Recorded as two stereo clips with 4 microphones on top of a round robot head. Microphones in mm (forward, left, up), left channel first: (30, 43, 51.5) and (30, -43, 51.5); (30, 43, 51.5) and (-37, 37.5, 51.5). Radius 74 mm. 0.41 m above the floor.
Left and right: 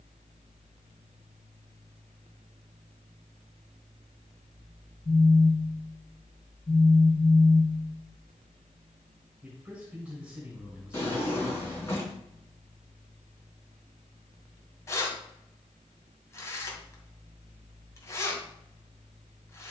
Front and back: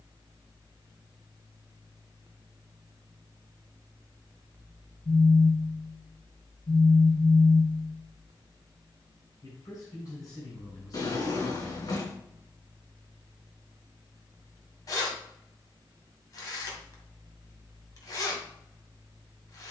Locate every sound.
5.0 s a phone buzzing: 30° left, 3 m
9.4 s a man speaking: 15° right, 2.5 m
10.9 s a drawer: 30° left, 3.5 m
14.9 s keys jangling: 35° left, 2.5 m